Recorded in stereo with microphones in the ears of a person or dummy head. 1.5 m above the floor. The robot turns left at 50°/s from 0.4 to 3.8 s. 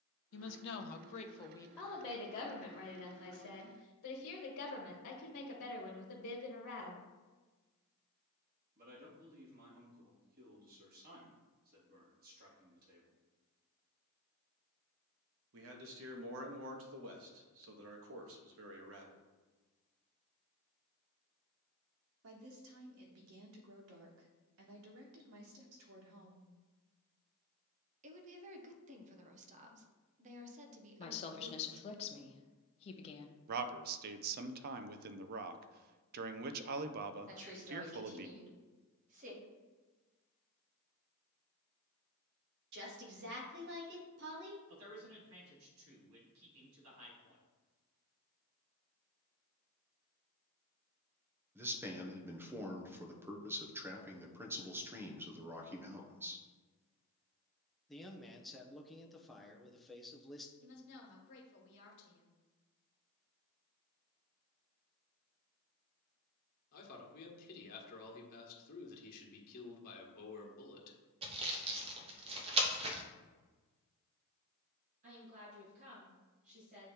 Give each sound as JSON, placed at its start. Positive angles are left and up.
{"t": 0.3, "sound": "a woman speaking", "azimuth_deg": 80, "distance_m": 0.8}
{"t": 1.8, "sound": "a woman speaking", "azimuth_deg": 170, "distance_m": 1.4}
{"t": 8.8, "sound": "a man speaking", "side_deg": -55, "distance_m": 3.0}
{"t": 15.5, "sound": "a man speaking", "side_deg": -75, "distance_m": 1.2}
{"t": 22.2, "sound": "a woman speaking", "side_deg": -70, "distance_m": 1.3}
{"t": 28.0, "sound": "a woman speaking", "side_deg": -40, "distance_m": 1.1}
{"t": 31.0, "sound": "a woman speaking", "side_deg": 35, "distance_m": 1.0}
{"t": 33.5, "sound": "a man speaking", "side_deg": -55, "distance_m": 0.6}
{"t": 37.3, "sound": "a woman speaking", "side_deg": -45, "distance_m": 2.5}
{"t": 42.7, "sound": "a woman speaking", "side_deg": -65, "distance_m": 2.0}
{"t": 44.7, "sound": "a man speaking", "side_deg": -80, "distance_m": 3.5}
{"t": 51.5, "sound": "a man speaking", "side_deg": -10, "distance_m": 1.0}
{"t": 57.9, "sound": "a man speaking", "side_deg": 0, "distance_m": 1.0}
{"t": 60.6, "sound": "a woman speaking", "side_deg": 60, "distance_m": 1.5}
{"t": 66.7, "sound": "a man speaking", "side_deg": 50, "distance_m": 1.6}
{"t": 71.2, "sound": "sawing", "side_deg": -30, "distance_m": 1.2}
{"t": 75.0, "sound": "a woman speaking", "side_deg": -50, "distance_m": 2.0}